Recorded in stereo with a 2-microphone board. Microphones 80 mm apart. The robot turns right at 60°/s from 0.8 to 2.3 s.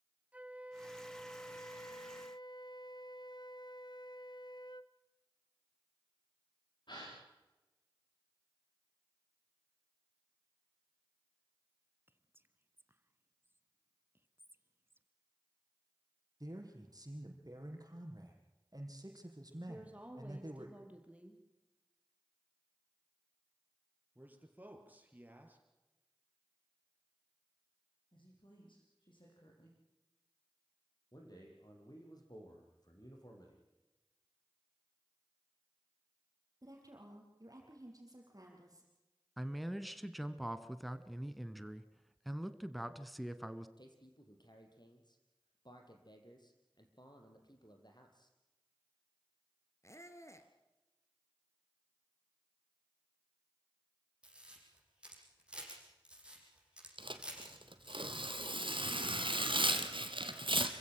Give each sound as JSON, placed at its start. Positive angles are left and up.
{"t": 0.3, "sound": "a flute", "azimuth_deg": -15, "distance_m": 0.7}
{"t": 6.9, "sound": "a gasp", "side_deg": 65, "distance_m": 8.0}
{"t": 12.1, "sound": "whispering", "side_deg": -25, "distance_m": 1.1}
{"t": 16.4, "sound": "a man speaking", "side_deg": -45, "distance_m": 4.0}
{"t": 19.7, "sound": "a woman speaking", "side_deg": -15, "distance_m": 3.5}
{"t": 24.1, "sound": "a man speaking", "side_deg": -20, "distance_m": 3.5}
{"t": 28.1, "sound": "a woman speaking", "side_deg": 70, "distance_m": 6.5}
{"t": 31.1, "sound": "a man speaking", "side_deg": 50, "distance_m": 6.0}
{"t": 36.6, "sound": "a woman speaking", "side_deg": -45, "distance_m": 4.5}
{"t": 39.4, "sound": "a man speaking", "side_deg": 0, "distance_m": 1.0}
{"t": 43.8, "sound": "a man speaking", "side_deg": 55, "distance_m": 3.5}
{"t": 49.8, "sound": "a squeak", "side_deg": 35, "distance_m": 1.9}
{"t": 54.2, "sound": "a camera shutter", "side_deg": -10, "distance_m": 6.5}
{"t": 57.0, "sound": "tearing paper", "side_deg": -75, "distance_m": 1.6}